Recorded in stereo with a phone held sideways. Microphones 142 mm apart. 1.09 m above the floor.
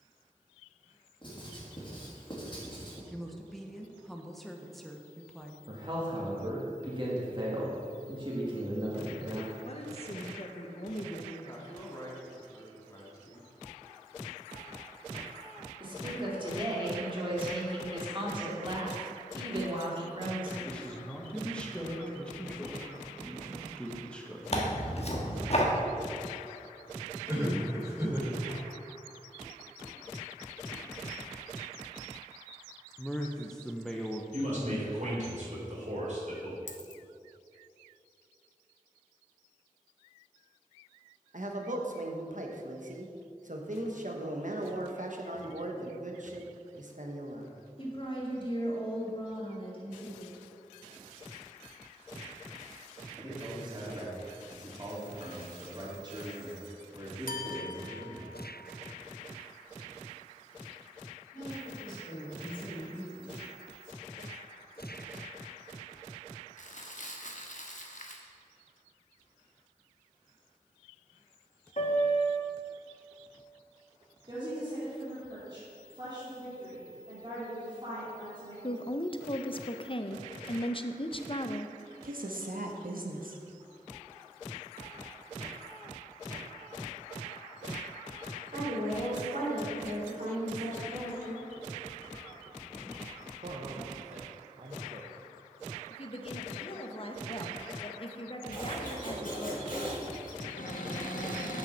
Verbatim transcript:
Your most obedient, humble servant, sir, replied. Her health, however, began to fail, and she became another ill. Let it seem that the only way. The spring of today enjoys making his haunted laugh, even while he runs. This is not to discover what you thought you could discover. Mirth is the male. You must make acquaintance with the horse, Little. I have a boatswain who pipes, Lucy, so things shall go man-o'-war fashion on board the good ship Hispaniola. You bride your dear old Ron on it, indeed. We always have that. We follow the right journey where it is. We've only to hold this bouquet and mention each flower. It's a sad business. Anyway, it's funny because finding such a If you begin a tour of life well, if you recognize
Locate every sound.
1.2 s writing: 35° left (ahead or behind), 2.0 m
3.1 s a woman speaking: centre (ahead or behind), 1.0 m
5.7 s a man speaking: 35° right (ahead or behind), 1.8 m
9.6 s a woman speaking: 45° left (ahead or behind), 0.9 m
11.4 s a man speaking: 25° left (ahead or behind), 2.5 m
15.8 s a woman speaking: 35° right (ahead or behind), 2 m
20.6 s a man speaking: 10° left (ahead or behind), 1.4 m
24.5 s tearing paper: 45° left (ahead or behind), 1.4 m
27.3 s laughter: 20° right (ahead or behind), 3 m
33.0 s a man speaking: 5° left (ahead or behind), 0.6 m
34.3 s a man speaking: 60° right (ahead or behind), 3.5 m
36.7 s a dropped coin: 60° left (ahead or behind), 0.7 m
41.3 s a man speaking: 65° right (ahead or behind), 1.2 m
47.8 s a woman speaking: 35° left (ahead or behind), 2.5 m
53.1 s a man speaking: 30° right (ahead or behind), 3 m
57.3 s a clink: 80° left, 0.8 m
61.3 s a woman speaking: 85° left, 3.5 m
66.6 s crumpling: 60° left (ahead or behind), 1.1 m
71.8 s a piano: 55° left (ahead or behind), 1.1 m
74.3 s a woman speaking: 35° right (ahead or behind), 3 m
78.6 s a woman speaking: 40° left (ahead or behind), 0.6 m
82.0 s a woman speaking: 80° right, 1.1 m
88.5 s a woman speaking: 70° right (ahead or behind), 3.5 m
93.4 s a man speaking: 55° right (ahead or behind), 0.9 m
95.9 s a woman speaking: 40° left (ahead or behind), 1.0 m
98.5 s chopping: 75° left (ahead or behind), 3.5 m
100.4 s a cupboard door: 70° left (ahead or behind), 1.0 m